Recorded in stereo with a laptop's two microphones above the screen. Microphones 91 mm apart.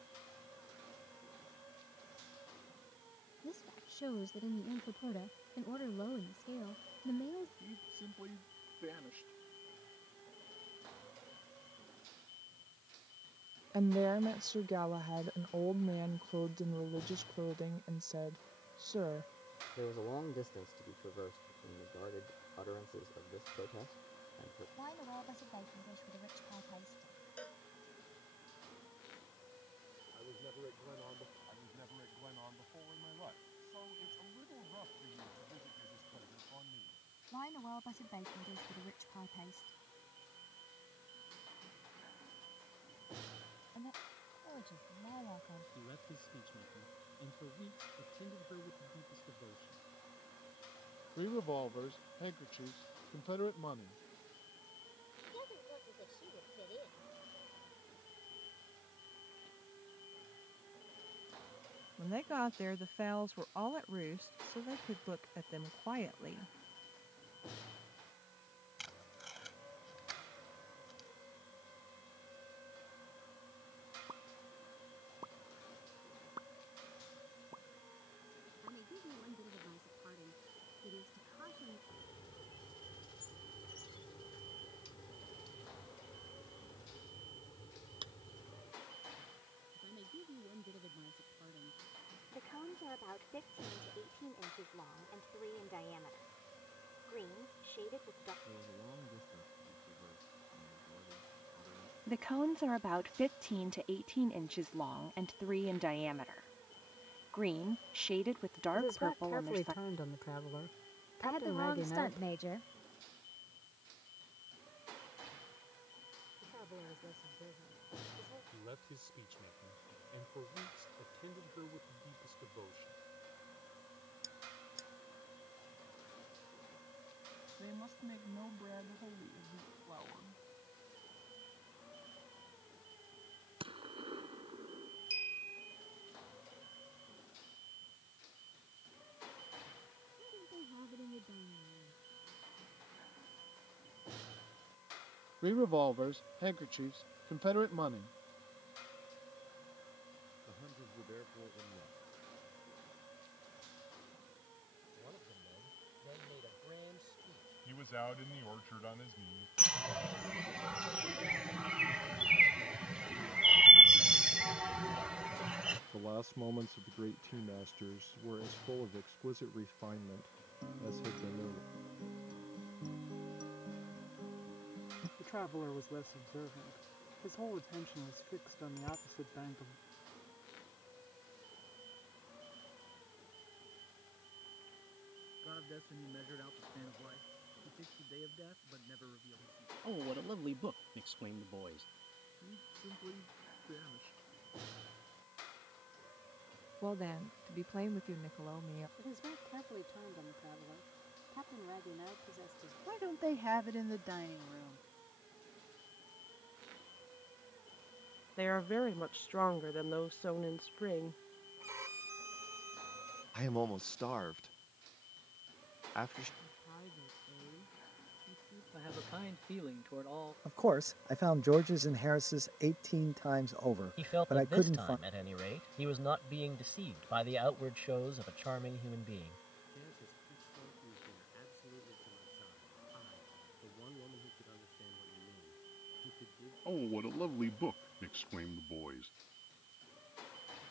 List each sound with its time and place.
3.4 s a woman speaking: 40° left (ahead or behind)
7.6 s a woman speaking: 20° right (ahead or behind)
13.7 s a woman speaking: 45° right (ahead or behind)
19.8 s a man speaking: 65° left (ahead or behind)
24.8 s a woman speaking: 45° left (ahead or behind)
27.4 s a cowbell: 15° left (ahead or behind)
30.1 s a man speaking: 35° right (ahead or behind)
31.5 s a man speaking: 35° right (ahead or behind)
37.3 s a woman speaking: 35° left (ahead or behind)
43.8 s a woman speaking: 75° left (ahead or behind)
45.8 s a man speaking: 60° left (ahead or behind)
51.2 s a man speaking: 80° left
55.3 s a woman speaking: 60° left (ahead or behind)
62.0 s a woman speaking: 20° right (ahead or behind)
68.8 s tape being pulled: centre (ahead or behind)
74.1 s a pop: 55° right (ahead or behind)
78.6 s a woman speaking: 35° right (ahead or behind)
81.9 s a squeak: 70° left (ahead or behind)
88.0 s a clap: 70° right (ahead or behind)
89.8 s a woman speaking: 60° right (ahead or behind)
92.3 s a woman speaking: 20° left (ahead or behind)
98.5 s a man speaking: 35° right (ahead or behind)
102.1 s a woman speaking: 10° right (ahead or behind)
108.7 s a woman speaking: 40° left (ahead or behind)
111.2 s a woman speaking: 35° left (ahead or behind)
116.4 s a woman speaking: 40° right (ahead or behind)
118.5 s a man speaking: 85° right
124.2 s a bell: 35° right (ahead or behind)
127.6 s a woman speaking: 40° right (ahead or behind)
133.6 s a gunshot: 75° right (ahead or behind)
135.1 s a clink: 85° right
140.2 s a woman speaking: 65° right (ahead or behind)
145.4 s a man speaking: 70° right (ahead or behind)
150.5 s a man speaking: 40° right (ahead or behind)
154.9 s a man speaking: 55° right (ahead or behind)
157.7 s a man speaking: 20° left (ahead or behind)
159.6 s a bird: 10° right (ahead or behind)
165.9 s a man speaking: 30° right (ahead or behind)
170.6 s a guitar: 60° right (ahead or behind)
175.2 s a woman speaking: 25° left (ahead or behind)
178.8 s a bicycle bell: 45° left (ahead or behind)
185.4 s a man speaking: 20° right (ahead or behind)
189.8 s a man speaking: 80° right
192.4 s a woman speaking: 20° right (ahead or behind)
196.8 s a woman speaking: 20° right (ahead or behind)
199.0 s a woman speaking: 50° right (ahead or behind)
202.9 s a woman speaking: 30° right (ahead or behind)
208.4 s a woman speaking: 20° left (ahead or behind)
211.6 s a violin: 35° right (ahead or behind)
213.3 s a man speaking: 10° left (ahead or behind)
216.4 s a woman speaking: 50° left (ahead or behind)
218.7 s a man speaking: 15° right (ahead or behind)
220.4 s a man speaking: 35° right (ahead or behind)
224.0 s a man speaking: 15° right (ahead or behind)
229.7 s a man speaking: 25° left (ahead or behind)
236.7 s a man speaking: 15° left (ahead or behind)